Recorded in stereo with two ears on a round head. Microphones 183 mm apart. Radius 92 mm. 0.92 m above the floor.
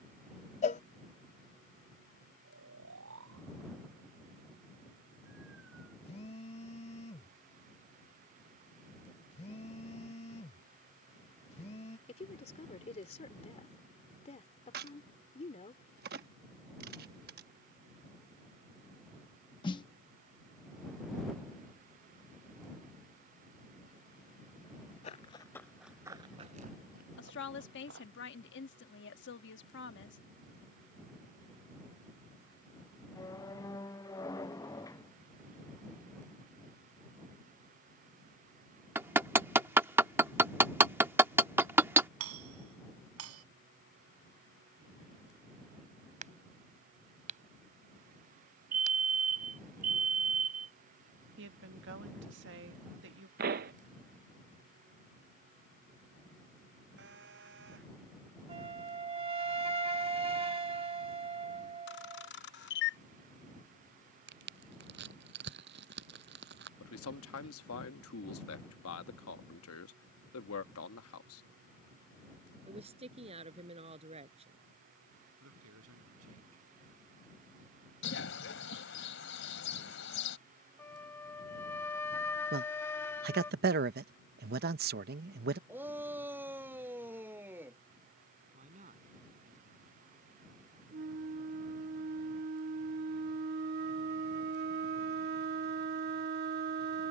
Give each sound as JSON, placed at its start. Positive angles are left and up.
{"t": 0.6, "sound": "a cowbell", "side_deg": 35}
{"t": 2.5, "sound": "snoring", "side_deg": -70}
{"t": 6.0, "sound": "a phone buzzing", "side_deg": 30}
{"t": 12.1, "sound": "a woman speaking", "side_deg": 35}
{"t": 14.7, "sound": "a crack", "side_deg": -50}
{"t": 19.6, "sound": "a snare drum", "side_deg": 25}
{"t": 25.0, "sound": "running footsteps", "side_deg": 35}
{"t": 27.2, "sound": "a woman speaking", "side_deg": 60}
{"t": 33.1, "sound": "a squeak", "side_deg": 15}
{"t": 39.0, "sound": "hammering", "side_deg": -10}
{"t": 42.2, "sound": "a doorbell", "side_deg": -85}
{"t": 46.2, "sound": "a crack", "side_deg": -40}
{"t": 48.7, "sound": "a fire alarm", "side_deg": -45}
{"t": 51.4, "sound": "a woman speaking", "side_deg": -60}
{"t": 53.4, "sound": "a pop", "side_deg": -50}
{"t": 57.0, "sound": "a phone buzzing", "side_deg": -55}
{"t": 58.5, "sound": "a flute", "side_deg": -30}
{"t": 61.9, "sound": "a camera shutter", "side_deg": 55}
{"t": 64.3, "sound": "crushing", "side_deg": -60}
{"t": 66.8, "sound": "a man speaking", "side_deg": 80}
{"t": 72.7, "sound": "a woman speaking", "side_deg": -30}
{"t": 75.4, "sound": "a man speaking", "side_deg": -85}
{"t": 78.0, "sound": "a bird", "side_deg": 60}
{"t": 80.8, "sound": "a flute", "side_deg": 10}
{"t": 82.5, "sound": "a man speaking", "side_deg": -50}
{"t": 85.7, "sound": "a shout", "side_deg": -10}
{"t": 88.5, "sound": "a man speaking", "side_deg": -35}
{"t": 90.9, "sound": "a flute", "side_deg": -50}